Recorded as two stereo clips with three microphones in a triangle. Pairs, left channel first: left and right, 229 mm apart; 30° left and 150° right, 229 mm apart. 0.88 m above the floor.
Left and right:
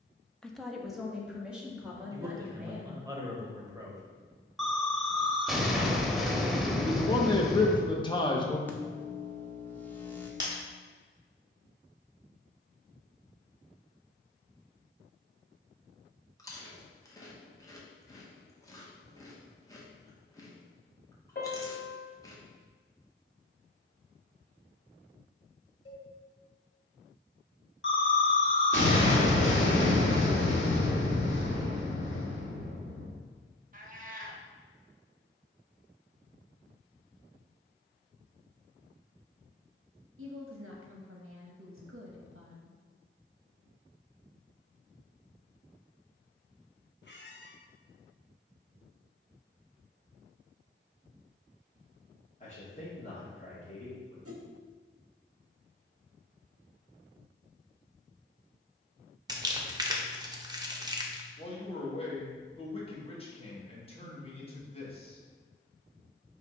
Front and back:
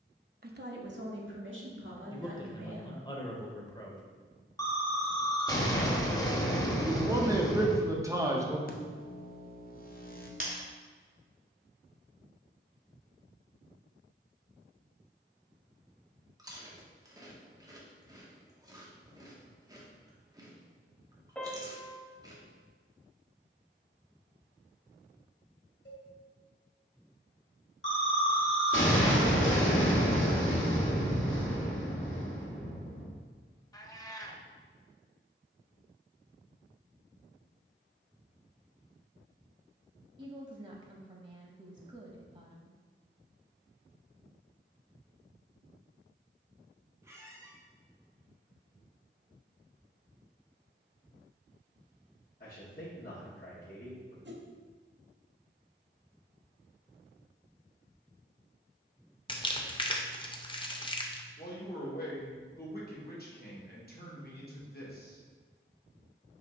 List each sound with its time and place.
0.4 s a woman speaking: 175° left, 0.6 m; by 3.0 s 175° right, 1.9 m
2.1 s a man speaking: 30° right, 0.7 m
4.6 s an explosion: straight ahead, 0.6 m
6.8 s a man speaking: 145° left, 0.6 m
8.7 s a microwave: 10° left, 0.5 m
10.4 s breaking glass: 160° right, 1.2 m
16.4 s chewing: 155° left, 0.9 m
21.4 s a piano: 110° left, 0.8 m
25.9 s a cowbell: 60° left, 1.2 m
27.8 s an explosion: 60° left, 1.2 m
33.7 s a cat meowing: 45° right, 0.5 m
40.2 s a woman speaking: 90° right, 0.6 m
47.0 s a squeak: 130° left, 0.8 m
52.4 s a man speaking: 50° left, 1.0 m
54.2 s a whoosh: 105° right, 0.6 m
59.3 s crumpling: 30° right, 0.5 m
61.4 s a man speaking: 40° left, 1.1 m